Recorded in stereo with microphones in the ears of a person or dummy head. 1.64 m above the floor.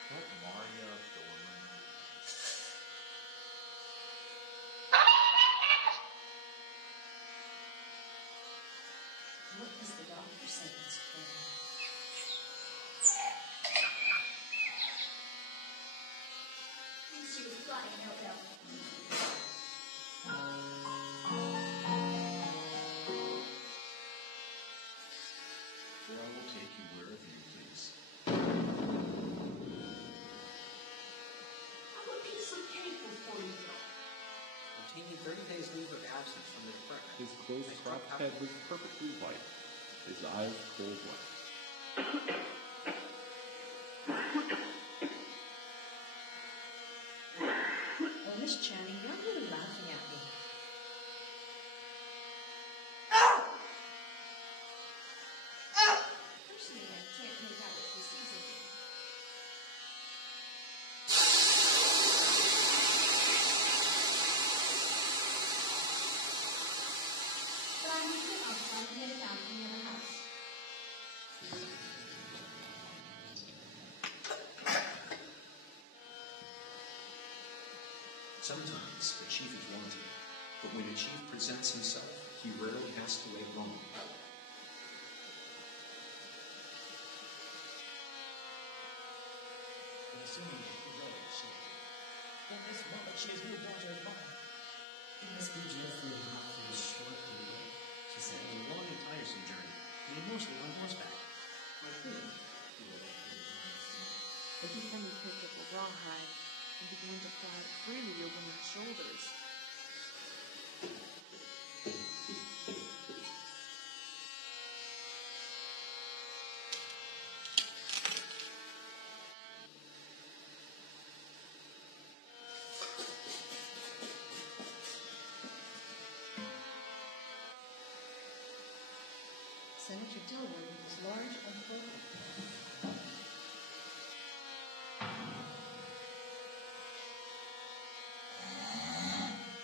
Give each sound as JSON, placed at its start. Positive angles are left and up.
{"t": 0.1, "sound": "a man speaking", "side_deg": -45, "distance_m": 0.9}
{"t": 2.1, "sound": "a rattle", "side_deg": 20, "distance_m": 4.5}
{"t": 4.9, "sound": "a scream", "side_deg": -65, "distance_m": 1.0}
{"t": 9.5, "sound": "a woman speaking", "side_deg": 15, "distance_m": 3.0}
{"t": 11.8, "sound": "a bird", "side_deg": -15, "distance_m": 1.6}
{"t": 17.1, "sound": "a woman speaking", "side_deg": 50, "distance_m": 6.0}
{"t": 18.6, "sound": "a drawer", "side_deg": 75, "distance_m": 4.5}
{"t": 20.2, "sound": "a piano", "side_deg": 75, "distance_m": 4.5}
{"t": 26.1, "sound": "a man speaking", "side_deg": 60, "distance_m": 2.5}
{"t": 28.3, "sound": "an explosion", "side_deg": 30, "distance_m": 2.5}
{"t": 31.9, "sound": "a woman speaking", "side_deg": 40, "distance_m": 7.0}
{"t": 34.8, "sound": "a man speaking", "side_deg": 75, "distance_m": 1.9}
{"t": 37.2, "sound": "a man speaking", "side_deg": -35, "distance_m": 0.5}
{"t": 42.0, "sound": "a cough", "side_deg": -5, "distance_m": 1.2}
{"t": 48.2, "sound": "a woman speaking", "side_deg": 50, "distance_m": 2.5}
{"t": 53.1, "sound": "a shout", "side_deg": -5, "distance_m": 1.7}
{"t": 56.5, "sound": "a woman speaking", "side_deg": 35, "distance_m": 2.5}
{"t": 61.1, "sound": "a hiss", "side_deg": -20, "distance_m": 0.9}
{"t": 67.8, "sound": "a woman speaking", "side_deg": 45, "distance_m": 5.0}
{"t": 71.4, "sound": "chewing", "side_deg": -30, "distance_m": 1.0}
{"t": 74.0, "sound": "a sneeze", "side_deg": 65, "distance_m": 1.8}
{"t": 78.4, "sound": "a man speaking", "side_deg": 65, "distance_m": 2.5}
{"t": 83.9, "sound": "a gunshot", "side_deg": 0, "distance_m": 1.6}
{"t": 90.1, "sound": "a man speaking", "side_deg": 50, "distance_m": 2.5}
{"t": 95.2, "sound": "a man speaking", "side_deg": 50, "distance_m": 5.0}
{"t": 98.3, "sound": "a man speaking", "side_deg": 70, "distance_m": 2.0}
{"t": 101.8, "sound": "a man speaking", "side_deg": 55, "distance_m": 3.5}
{"t": 104.9, "sound": "a woman speaking", "side_deg": -55, "distance_m": 0.5}
{"t": 110.8, "sound": "running footsteps", "side_deg": 65, "distance_m": 5.0}
{"t": 113.2, "sound": "a bell", "side_deg": 55, "distance_m": 5.0}
{"t": 116.7, "sound": "a crack", "side_deg": -35, "distance_m": 1.0}
{"t": 122.5, "sound": "running footsteps", "side_deg": 15, "distance_m": 3.5}
{"t": 126.4, "sound": "a guitar", "side_deg": 10, "distance_m": 1.9}
{"t": 129.8, "sound": "a woman speaking", "side_deg": 65, "distance_m": 2.5}
{"t": 132.1, "sound": "a drawer", "side_deg": 20, "distance_m": 7.0}
{"t": 135.0, "sound": "an explosion", "side_deg": 0, "distance_m": 1.1}
{"t": 138.3, "sound": "snoring", "side_deg": 45, "distance_m": 4.0}